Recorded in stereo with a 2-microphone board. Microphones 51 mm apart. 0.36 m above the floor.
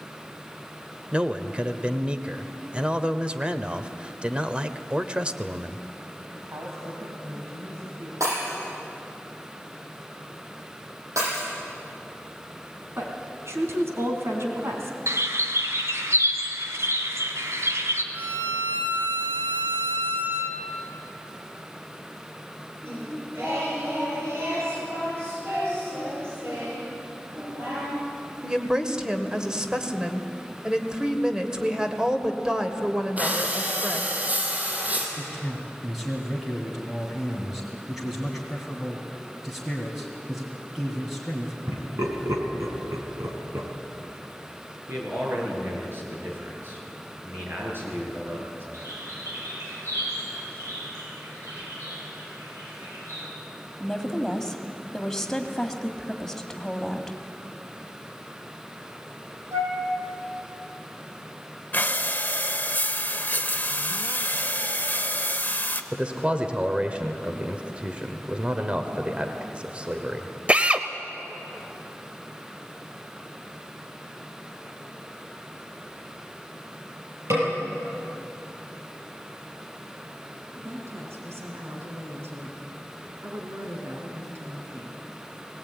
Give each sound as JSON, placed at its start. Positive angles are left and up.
{"t": 1.1, "sound": "a man speaking", "side_deg": -20, "distance_m": 0.9}
{"t": 6.3, "sound": "a man speaking", "side_deg": -60, "distance_m": 3.0}
{"t": 8.2, "sound": "breaking glass", "side_deg": -85, "distance_m": 9.5}
{"t": 13.0, "sound": "a woman speaking", "side_deg": -60, "distance_m": 3.5}
{"t": 15.1, "sound": "a bird", "side_deg": -65, "distance_m": 1.8}
{"t": 18.1, "sound": "a violin", "side_deg": -45, "distance_m": 1.8}
{"t": 22.8, "sound": "singing", "side_deg": -50, "distance_m": 8.5}
{"t": 28.4, "sound": "a woman speaking", "side_deg": -15, "distance_m": 1.5}
{"t": 33.2, "sound": "breathing", "side_deg": -30, "distance_m": 3.5}
{"t": 35.2, "sound": "a man speaking", "side_deg": -10, "distance_m": 2.5}
{"t": 41.7, "sound": "laughter", "side_deg": -70, "distance_m": 4.0}
{"t": 44.9, "sound": "a man speaking", "side_deg": -45, "distance_m": 5.5}
{"t": 48.7, "sound": "a bird", "side_deg": -55, "distance_m": 9.0}
{"t": 53.8, "sound": "a woman speaking", "side_deg": 10, "distance_m": 1.9}
{"t": 59.5, "sound": "a flute", "side_deg": -80, "distance_m": 5.0}
{"t": 61.7, "sound": "breathing", "side_deg": 35, "distance_m": 1.1}
{"t": 65.9, "sound": "a man speaking", "side_deg": -25, "distance_m": 1.2}
{"t": 70.5, "sound": "a drill", "side_deg": -25, "distance_m": 0.9}
{"t": 77.3, "sound": "a snare drum", "side_deg": -80, "distance_m": 8.0}
{"t": 80.6, "sound": "a woman speaking", "side_deg": -55, "distance_m": 3.5}